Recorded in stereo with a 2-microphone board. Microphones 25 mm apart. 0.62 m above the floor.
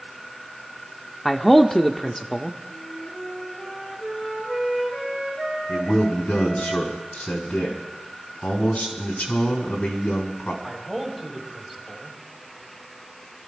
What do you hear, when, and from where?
1.2 s a man speaking: 15° left (ahead or behind), 0.5 m
2.7 s a flute: 30° left (ahead or behind), 8 m
5.7 s a man speaking: 75° left (ahead or behind), 3.5 m
10.6 s a man speaking: 5° left (ahead or behind), 3 m